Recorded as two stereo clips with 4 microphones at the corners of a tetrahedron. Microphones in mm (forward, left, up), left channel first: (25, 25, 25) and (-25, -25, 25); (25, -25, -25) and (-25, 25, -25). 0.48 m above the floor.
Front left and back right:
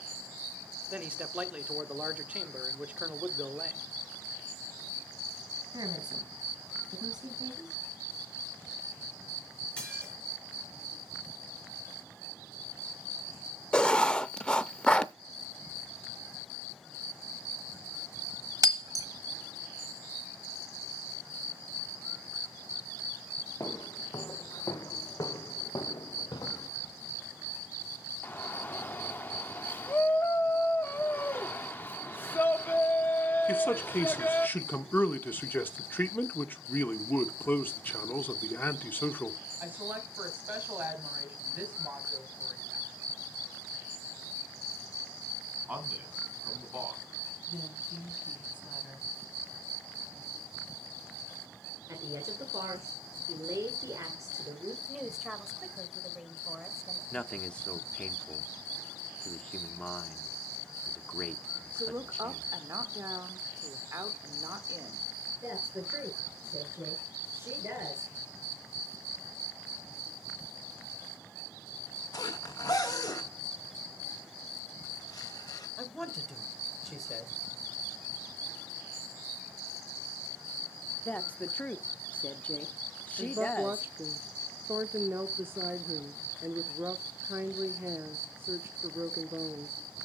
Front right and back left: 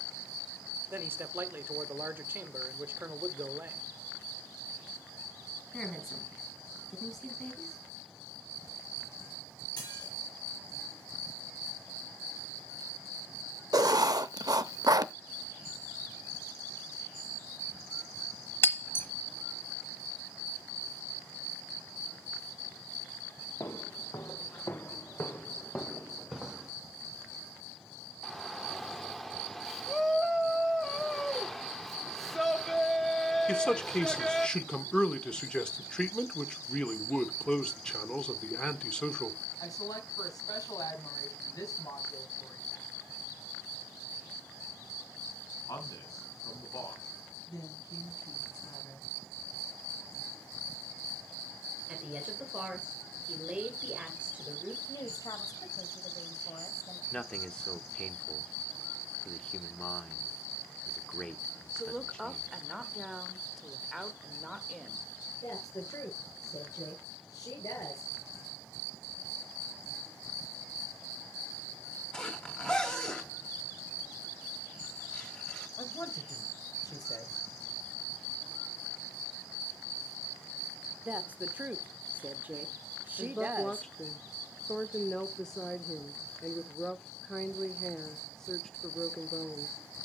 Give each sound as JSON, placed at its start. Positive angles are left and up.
{"t": 0.9, "sound": "a man speaking", "azimuth_deg": 165, "distance_m": 1.1}
{"t": 5.7, "sound": "a woman speaking", "azimuth_deg": -130, "distance_m": 4.5}
{"t": 9.8, "sound": "dishes clattering", "azimuth_deg": -35, "distance_m": 4.5}
{"t": 13.7, "sound": "writing", "azimuth_deg": 120, "distance_m": 0.5}
{"t": 18.6, "sound": "breaking glass", "azimuth_deg": -105, "distance_m": 1.1}
{"t": 23.6, "sound": "footsteps", "azimuth_deg": 0, "distance_m": 3.0}
{"t": 28.2, "sound": "a shout", "azimuth_deg": 35, "distance_m": 0.8}
{"t": 33.5, "sound": "a man speaking", "azimuth_deg": 20, "distance_m": 1.3}
{"t": 39.6, "sound": "a woman speaking", "azimuth_deg": -70, "distance_m": 4.0}
{"t": 45.7, "sound": "a man speaking", "azimuth_deg": -70, "distance_m": 5.0}
{"t": 47.5, "sound": "a woman speaking", "azimuth_deg": -65, "distance_m": 4.0}
{"t": 51.9, "sound": "a woman speaking", "azimuth_deg": -155, "distance_m": 1.9}
{"t": 54.9, "sound": "a woman speaking", "azimuth_deg": -55, "distance_m": 2.0}
{"t": 57.1, "sound": "a man speaking", "azimuth_deg": 0, "distance_m": 1.0}
{"t": 61.8, "sound": "a woman speaking", "azimuth_deg": -135, "distance_m": 1.5}
{"t": 65.4, "sound": "a woman speaking", "azimuth_deg": -75, "distance_m": 7.0}
{"t": 72.1, "sound": "a zipper", "azimuth_deg": 30, "distance_m": 2.5}
{"t": 75.8, "sound": "a man speaking", "azimuth_deg": -45, "distance_m": 2.0}
{"t": 81.0, "sound": "a woman speaking", "azimuth_deg": 95, "distance_m": 0.8}
{"t": 83.2, "sound": "a woman speaking", "azimuth_deg": -120, "distance_m": 0.8}